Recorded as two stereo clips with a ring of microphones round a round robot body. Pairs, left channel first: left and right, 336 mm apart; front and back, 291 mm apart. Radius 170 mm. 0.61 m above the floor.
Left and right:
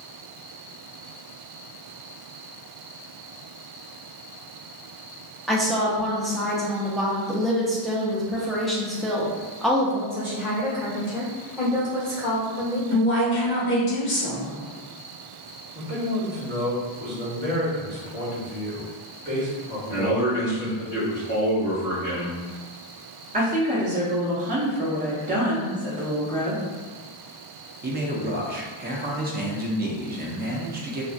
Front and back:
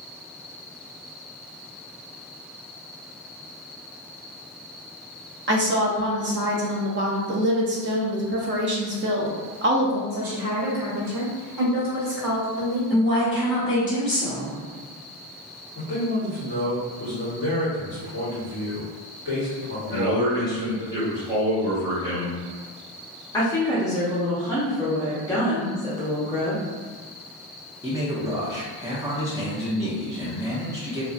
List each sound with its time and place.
5.5 s a woman speaking: straight behind, 0.6 m
10.1 s a woman speaking: straight behind, 1.5 m
12.9 s a woman speaking: 65° left, 1.0 m
15.8 s a man speaking: 140° right, 1.7 m
19.9 s a man speaking: 105° right, 1.5 m
23.3 s a woman speaking: 65° right, 0.7 m
27.8 s a man speaking: 115° right, 0.6 m